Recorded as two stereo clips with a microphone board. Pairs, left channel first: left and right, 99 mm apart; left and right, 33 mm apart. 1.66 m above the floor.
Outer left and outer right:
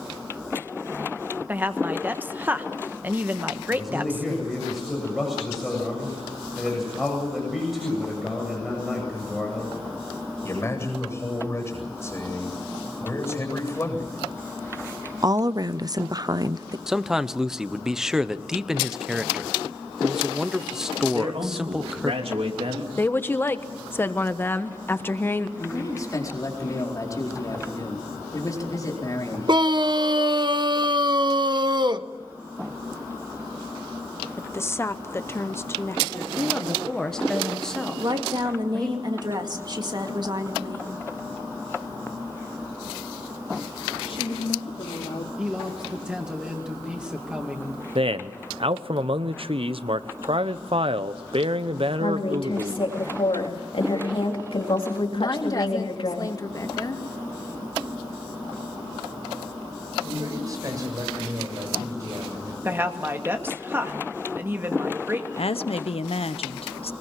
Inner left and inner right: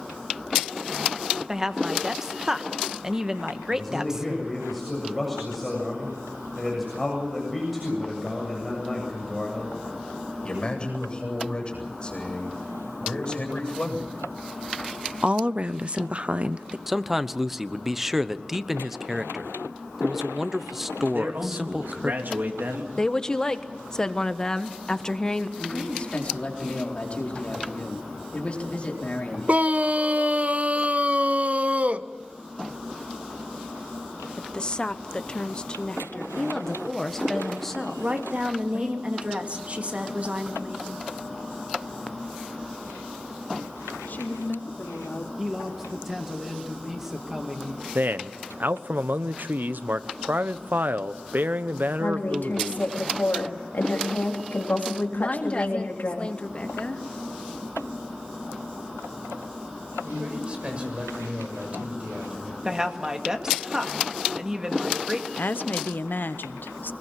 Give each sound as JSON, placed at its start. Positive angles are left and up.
{"t": 1.5, "sound": "a woman speaking", "side_deg": -15, "distance_m": 1.1}
{"t": 3.7, "sound": "a man speaking", "side_deg": 0, "distance_m": 7.0}
{"t": 10.4, "sound": "a man speaking", "side_deg": 25, "distance_m": 8.5}
{"t": 15.2, "sound": "a woman speaking", "side_deg": -40, "distance_m": 0.7}
{"t": 16.9, "sound": "a man speaking", "side_deg": -5, "distance_m": 0.9}
{"t": 21.1, "sound": "a man speaking", "side_deg": -80, "distance_m": 3.5}
{"t": 23.0, "sound": "a woman speaking", "side_deg": 20, "distance_m": 1.3}
{"t": 25.6, "sound": "a man speaking", "side_deg": 40, "distance_m": 4.5}
{"t": 29.5, "sound": "a scream", "side_deg": -50, "distance_m": 0.9}
{"t": 34.4, "sound": "a woman speaking", "side_deg": 25, "distance_m": 1.1}
{"t": 36.4, "sound": "a woman speaking", "side_deg": 5, "distance_m": 1.6}
{"t": 38.0, "sound": "a woman speaking", "side_deg": -45, "distance_m": 2.0}
{"t": 44.1, "sound": "a woman speaking", "side_deg": 70, "distance_m": 3.5}
{"t": 45.4, "sound": "a man speaking", "side_deg": -10, "distance_m": 2.0}
{"t": 48.0, "sound": "a man speaking", "side_deg": -70, "distance_m": 1.0}
{"t": 52.0, "sound": "a woman speaking", "side_deg": 70, "distance_m": 4.0}
{"t": 55.1, "sound": "a woman speaking", "side_deg": 40, "distance_m": 2.0}
{"t": 60.0, "sound": "a man speaking", "side_deg": -35, "distance_m": 6.5}
{"t": 62.6, "sound": "a woman speaking", "side_deg": -20, "distance_m": 2.0}
{"t": 65.4, "sound": "a woman speaking", "side_deg": 80, "distance_m": 0.9}